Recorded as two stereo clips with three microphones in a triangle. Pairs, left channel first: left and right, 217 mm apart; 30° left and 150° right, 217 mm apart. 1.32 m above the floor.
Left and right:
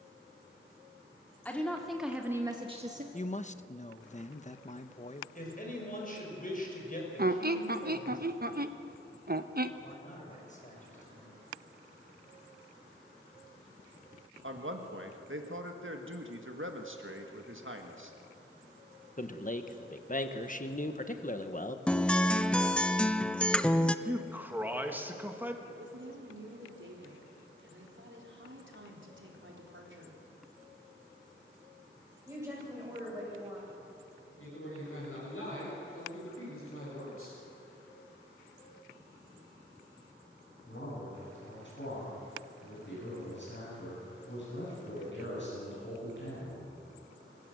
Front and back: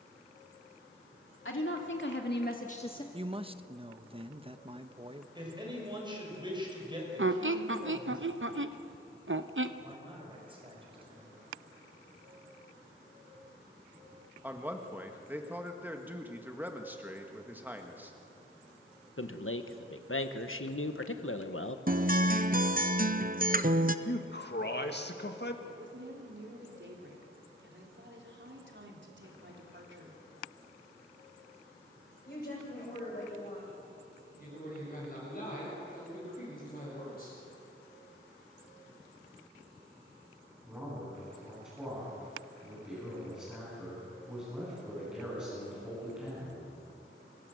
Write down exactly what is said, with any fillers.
I do not think I have any message to send. You must know then that my boy. If anyone should wish to get. On one point, they thought it their duty to remonstrate with His Highness. Gunter Lake, the big banker she knew particularly well. You cry, sycophant? You gentlemen order right now. You order you have not denied, I will agree to my words. Robert Francois, with the Earl of Stafford, was left with a garrison to hold the town.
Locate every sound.
1.4 s a woman speaking: 5° left, 2.5 m; by 3.0 s 45° right, 1.3 m
3.1 s a man speaking: 145° left, 0.9 m
5.3 s a man speaking: 140° left, 6 m
7.2 s a squeak: 135° right, 0.8 m
9.8 s a man speaking: 145° left, 6.5 m
14.4 s a man speaking: 70° right, 1.6 m
19.2 s a man speaking: 40° left, 1.4 m
21.9 s a guitar: 175° left, 0.7 m
24.1 s a man speaking: 10° right, 1.9 m
25.6 s a woman speaking: 120° right, 4 m
32.3 s a woman speaking: 15° right, 7.5 m
34.4 s a man speaking: 75° left, 7.5 m
40.7 s a man speaking: 130° left, 10 m